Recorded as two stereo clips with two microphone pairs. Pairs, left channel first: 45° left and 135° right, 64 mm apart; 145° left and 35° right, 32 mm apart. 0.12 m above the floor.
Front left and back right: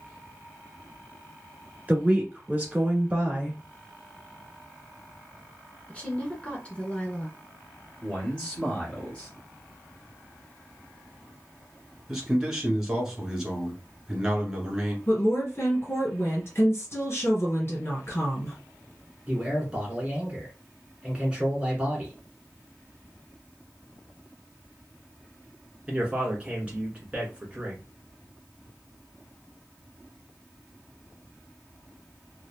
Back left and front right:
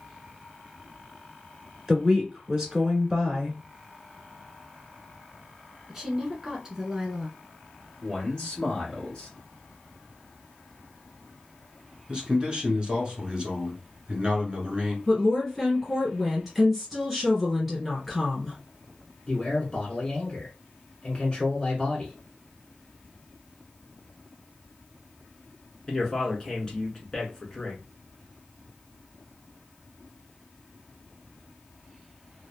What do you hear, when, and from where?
1.9 s a woman speaking: 90° right, 1.4 m
5.9 s a woman speaking: 20° left, 1.1 m
8.0 s a man speaking: 105° left, 1.5 m
12.1 s a man speaking: 60° right, 1.3 m
15.1 s a woman speaking: 60° left, 2 m
19.3 s a man speaking: 160° left, 1.2 m
25.9 s a man speaking: 175° right, 1.2 m